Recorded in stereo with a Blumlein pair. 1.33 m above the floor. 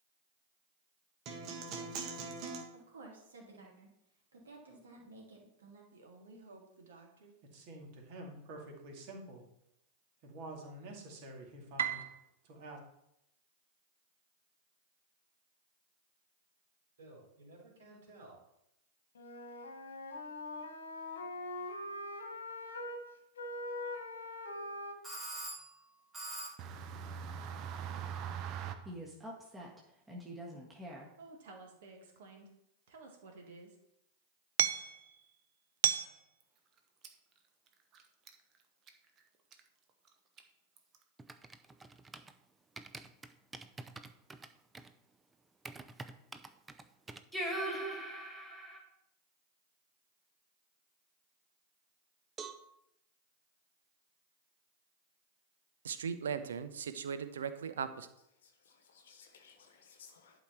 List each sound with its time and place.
1.2 s a guitar: 40° right, 1.7 m
2.7 s a woman speaking: 70° right, 3 m
5.9 s a woman speaking: 65° right, 2 m
7.4 s a man speaking: 45° right, 2.5 m
11.8 s a piano: 65° right, 0.8 m
17.0 s a man speaking: 60° right, 4.5 m
19.1 s a flute: 65° left, 1.3 m
25.0 s a doorbell: 15° right, 3 m
26.6 s a bird: 35° right, 0.7 m
28.9 s a woman speaking: 10° right, 1.5 m
31.2 s a woman speaking: 55° right, 2 m
34.6 s hammering: 60° right, 0.7 m
36.4 s chewing: 30° right, 1.1 m
41.2 s typing on a keyboard: 10° right, 0.5 m
47.3 s singing: straight ahead, 2.5 m
52.4 s a cowbell: 20° right, 0.7 m
55.9 s a man speaking: 65° right, 0.7 m
58.2 s whispering: 60° left, 1.1 m